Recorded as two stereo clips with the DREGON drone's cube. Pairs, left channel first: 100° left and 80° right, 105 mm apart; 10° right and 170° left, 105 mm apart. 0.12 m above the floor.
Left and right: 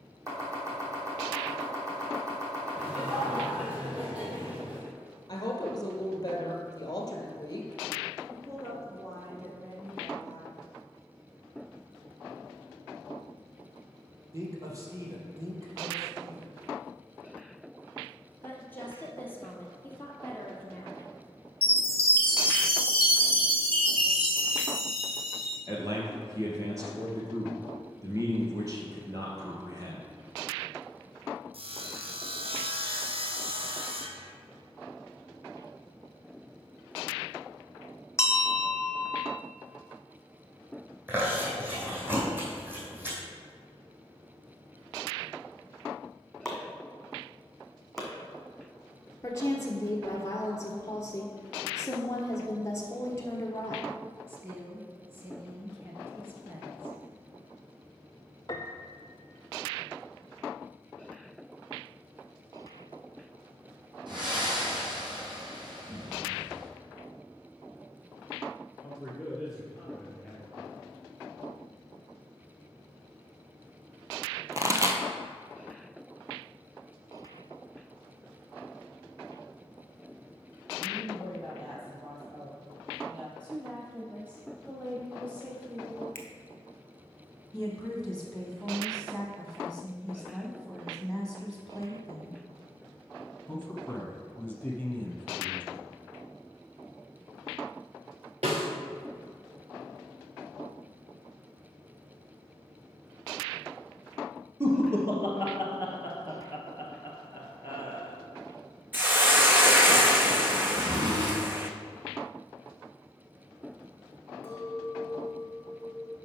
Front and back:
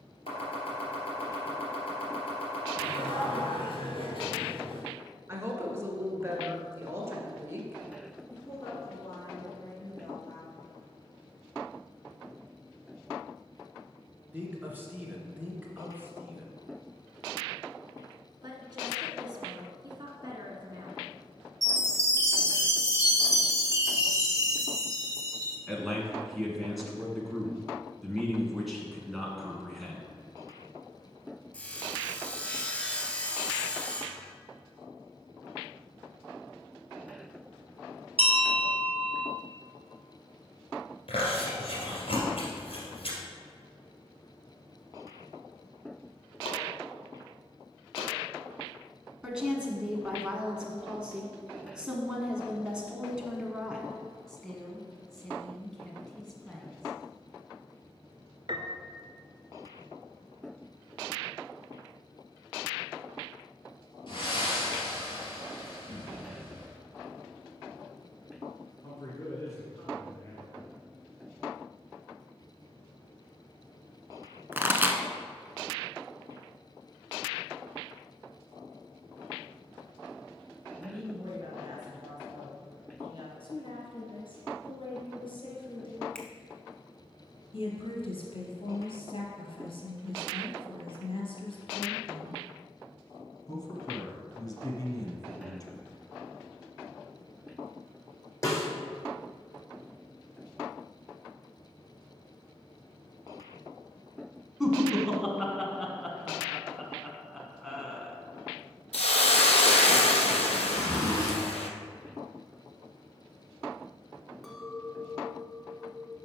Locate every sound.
0.3 s chopping: 20° right, 3 m
2.8 s laughter: 5° right, 2 m
5.3 s a woman speaking: 120° left, 1.4 m
8.3 s a woman speaking: 40° right, 2.5 m
14.3 s a man speaking: 125° right, 1.8 m
18.4 s a woman speaking: 165° left, 1.4 m
21.6 s a chime: 155° left, 1.6 m
25.7 s a man speaking: 100° right, 1.8 m
31.5 s sawing: 85° right, 0.9 m
38.2 s a bell: 160° left, 1.2 m
41.1 s chewing: 10° right, 2.5 m
46.5 s chopping: 15° left, 1.8 m
49.2 s a woman speaking: 95° left, 1.1 m
54.3 s a woman speaking: 90° right, 1.7 m
58.5 s a piano: 145° left, 0.6 m
64.1 s breathing: 40° right, 2.5 m
68.8 s a man speaking: 10° left, 1.5 m
74.5 s a pop: 125° right, 0.7 m
80.8 s a woman speaking: 150° right, 2 m
83.4 s a woman speaking: 5° right, 2.5 m
86.2 s a finger snap: 65° left, 1.1 m
87.5 s a woman speaking: straight ahead, 2.5 m
93.5 s a man speaking: 25° left, 1.6 m
98.4 s a snare drum: 70° right, 2 m
104.6 s laughter: 105° right, 1.2 m
108.9 s a hiss: 5° right, 0.9 m
110.7 s a zipper: 55° right, 2 m
114.4 s a clink: 105° right, 1.1 m